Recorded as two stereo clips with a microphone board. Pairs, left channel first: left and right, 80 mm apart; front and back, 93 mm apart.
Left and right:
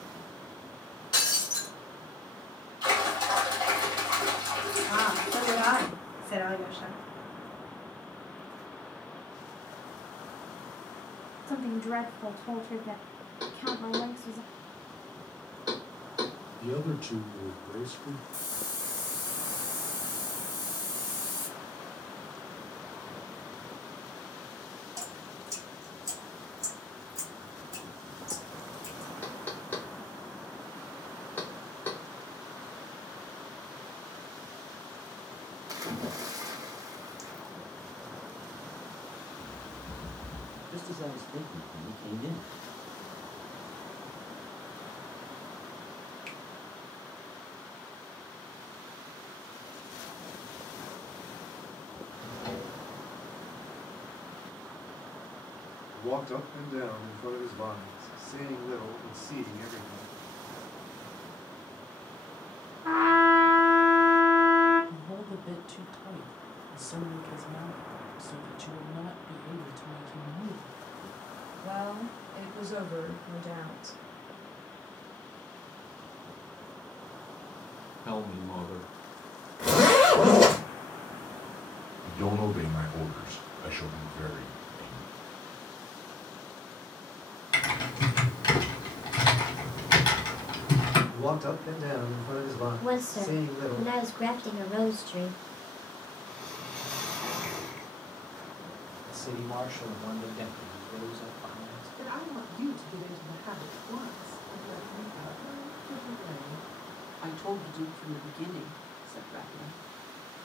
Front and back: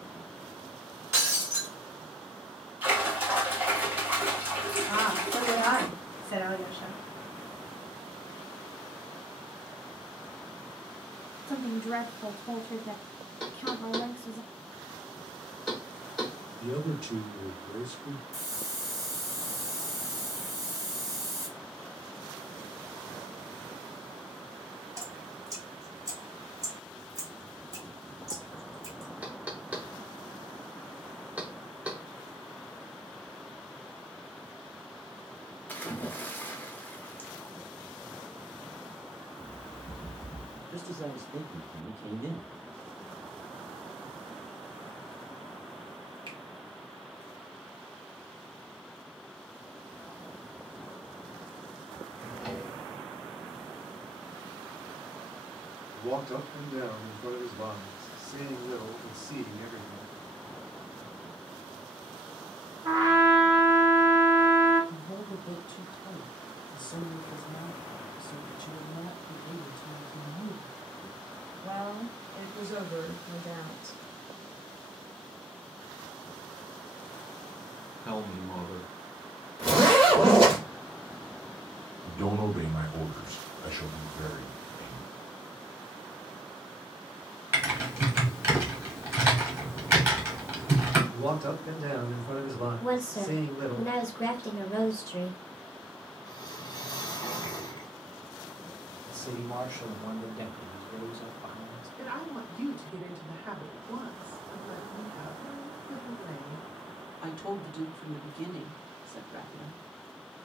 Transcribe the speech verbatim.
Ah, será? Será olha já. Something dreadful told her that Count Marlanx was a... The other two were graceful. Just as I was thinking when he came in. He walked up and down in front of his vines, saying little and seeing everything. He held a bit too tight, the soul of his mouth, so that you would not be able to make him move. Well, it was over, no doubt. Tell me, Mother. If you don't obey my orders, I shall be very angry. He walked up and down in front of his vine, was, sir, saying little. When I was grafting a rose tree. City Marshal and one of the deputies rose up behind us. But I want you to get into the habit once of letting me out in a different way. I told the Duke from the beginning, said Ragnar.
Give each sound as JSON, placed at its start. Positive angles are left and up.
{"t": 1.1, "sound": "breaking glass", "azimuth_deg": 120, "distance_m": 1.5}
{"t": 2.8, "sound": "a splash", "azimuth_deg": -110, "distance_m": 0.9}
{"t": 4.9, "sound": "a woman speaking", "azimuth_deg": 155, "distance_m": 2.0}
{"t": 11.5, "sound": "a woman speaking", "azimuth_deg": 50, "distance_m": 0.8}
{"t": 13.4, "sound": "knocking", "azimuth_deg": -90, "distance_m": 1.2}
{"t": 16.6, "sound": "a man speaking", "azimuth_deg": 160, "distance_m": 1.6}
{"t": 18.3, "sound": "a hiss", "azimuth_deg": 125, "distance_m": 1.1}
{"t": 25.0, "sound": "dripping", "azimuth_deg": -130, "distance_m": 1.1}
{"t": 29.2, "sound": "knocking", "azimuth_deg": 120, "distance_m": 0.5}
{"t": 35.7, "sound": "a splash", "azimuth_deg": -65, "distance_m": 0.5}
{"t": 39.4, "sound": "an alarm clock", "azimuth_deg": 170, "distance_m": 1.4}
{"t": 40.7, "sound": "a man speaking", "azimuth_deg": -130, "distance_m": 0.9}
{"t": 46.3, "sound": "a finger snap", "azimuth_deg": 175, "distance_m": 0.8}
{"t": 52.1, "sound": "a drawer", "azimuth_deg": 95, "distance_m": 0.7}
{"t": 55.9, "sound": "a man speaking", "azimuth_deg": 140, "distance_m": 1.4}
{"t": 62.9, "sound": "a trumpet", "azimuth_deg": -140, "distance_m": 1.2}
{"t": 64.9, "sound": "a woman speaking", "azimuth_deg": -5, "distance_m": 0.7}
{"t": 71.6, "sound": "a woman speaking", "azimuth_deg": -120, "distance_m": 1.3}
{"t": 78.0, "sound": "a man speaking", "azimuth_deg": 50, "distance_m": 0.5}
{"t": 79.6, "sound": "a zipper", "azimuth_deg": 170, "distance_m": 2.0}
{"t": 82.0, "sound": "a man speaking", "azimuth_deg": 160, "distance_m": 2.0}
{"t": 87.5, "sound": "typing on a keyboard", "azimuth_deg": 115, "distance_m": 1.0}
{"t": 91.1, "sound": "a man speaking", "azimuth_deg": 170, "distance_m": 2.0}
{"t": 92.8, "sound": "a woman speaking", "azimuth_deg": 40, "distance_m": 0.6}
{"t": 96.3, "sound": "a whoosh", "azimuth_deg": 10, "distance_m": 0.9}
{"t": 99.1, "sound": "a man speaking", "azimuth_deg": 170, "distance_m": 1.3}
{"t": 102.0, "sound": "a woman speaking", "azimuth_deg": -110, "distance_m": 1.1}
{"t": 107.2, "sound": "a woman speaking", "azimuth_deg": 160, "distance_m": 1.6}